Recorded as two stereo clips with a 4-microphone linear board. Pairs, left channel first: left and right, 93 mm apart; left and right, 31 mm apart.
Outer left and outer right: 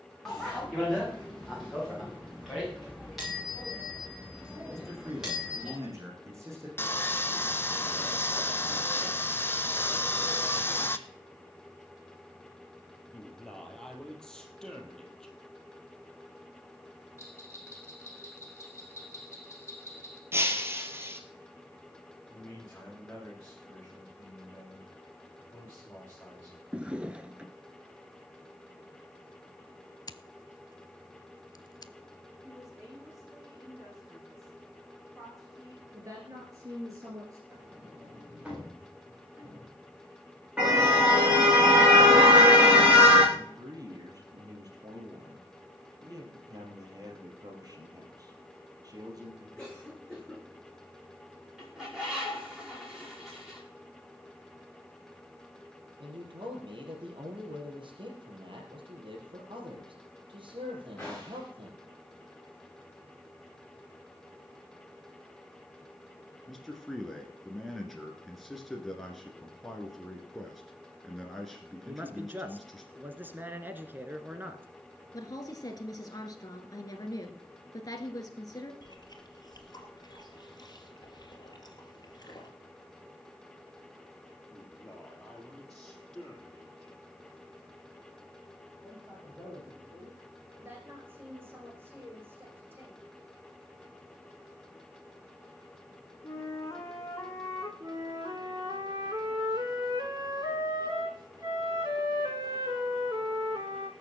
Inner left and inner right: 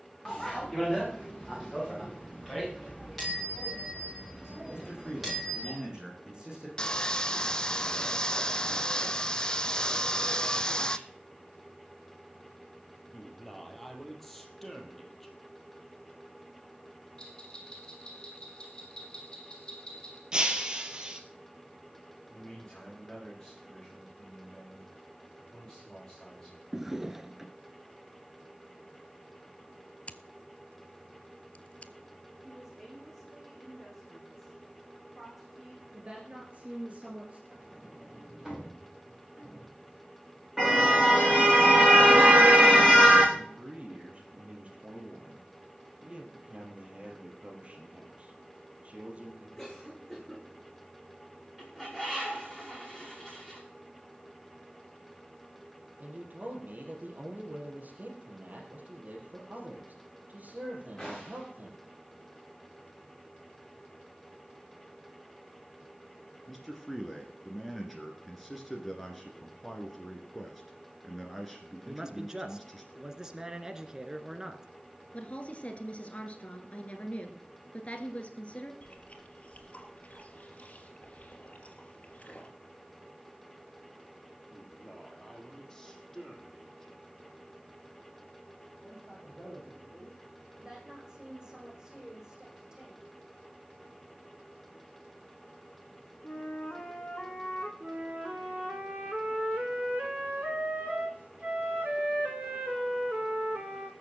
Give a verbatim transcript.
You want to do it? Ah, go for it, man. Ready? Mister Trevo, the manager, insisted... You lie, I will exterminate you. In the meantime, another excursion in the building. One small size. He was aimlessly industrious. Crotchety, the bedrock seemed somewhat in three years, when he was twenty-one, he had become the head of a publishing house. Children And he told me that the only way to escape from that was to live for others, to serve them, to help them. Mister Freeley, the manager, insisted that I should comply with the request, and that I should be introduced to Mister You must be just. Was this man an educator or not? What Halsey said to Missus Armstrong, I never knew, but that he was considered... You lie, I will exterminate you. That not seem somewhat serious step to take.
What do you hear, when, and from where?
0.2 s a bicycle bell: 5° left (ahead or behind), 8.5 m; by 5.7 s 5° right (ahead or behind), 10.5 m
4.7 s a man speaking: 30° right (ahead or behind), 6 m
6.8 s sawing: 25° left (ahead or behind), 0.7 m
13.1 s a man speaking: 5° left (ahead or behind), 3 m
17.2 s a bell: 25° left (ahead or behind), 5 m
20.3 s breaking glass: 25° right (ahead or behind), 1.7 m
22.3 s a man speaking: 10° left (ahead or behind), 9 m
26.7 s a drawer: 10° right (ahead or behind), 0.7 m
30.1 s scissors: 45° left (ahead or behind), 0.6 m
32.4 s a woman speaking: centre (ahead or behind), 8.5 m
35.9 s a woman speaking: 40° right (ahead or behind), 2.5 m
37.5 s a sliding door: 10° right (ahead or behind), 5 m
40.6 s a car horn: 15° right (ahead or behind), 5 m
43.4 s a man speaking: 45° right (ahead or behind), 3.5 m
49.6 s a cough: 10° left (ahead or behind), 10 m
51.6 s a bird: 5° right (ahead or behind), 5.5 m
56.0 s a man speaking: 60° right (ahead or behind), 3.5 m
61.0 s a gunshot: 15° left (ahead or behind), 9 m
66.5 s a man speaking: centre (ahead or behind), 1.8 m
71.9 s a man speaking: 20° right (ahead or behind), 1.4 m
75.1 s a woman speaking: 45° left (ahead or behind), 1.5 m
78.8 s chewing: 45° left (ahead or behind), 2.5 m
84.5 s a man speaking: 10° left (ahead or behind), 5 m
88.8 s a man speaking: 10° right (ahead or behind), 6 m
90.5 s a woman speaking: 20° right (ahead or behind), 7 m
96.2 s a flute: 30° left (ahead or behind), 2.5 m
97.8 s a flute: 40° right (ahead or behind), 6.5 m